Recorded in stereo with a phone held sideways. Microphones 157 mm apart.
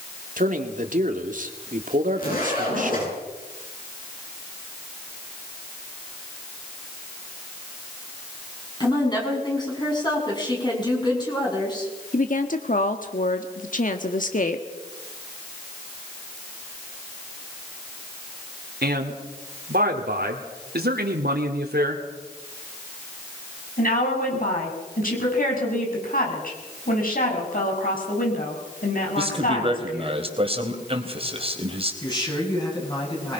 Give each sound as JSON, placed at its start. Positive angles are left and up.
{"t": 0.4, "sound": "a man speaking", "side_deg": -55, "distance_m": 2.0}
{"t": 2.1, "sound": "a zipper", "side_deg": 60, "distance_m": 10.0}
{"t": 8.8, "sound": "a woman speaking", "side_deg": 25, "distance_m": 6.0}
{"t": 12.1, "sound": "a woman speaking", "side_deg": 55, "distance_m": 1.5}
{"t": 18.8, "sound": "a man speaking", "side_deg": -75, "distance_m": 2.0}
{"t": 23.8, "sound": "a woman speaking", "side_deg": 60, "distance_m": 7.5}
{"t": 29.2, "sound": "a man speaking", "side_deg": -35, "distance_m": 3.5}
{"t": 32.0, "sound": "a man speaking", "side_deg": 25, "distance_m": 8.5}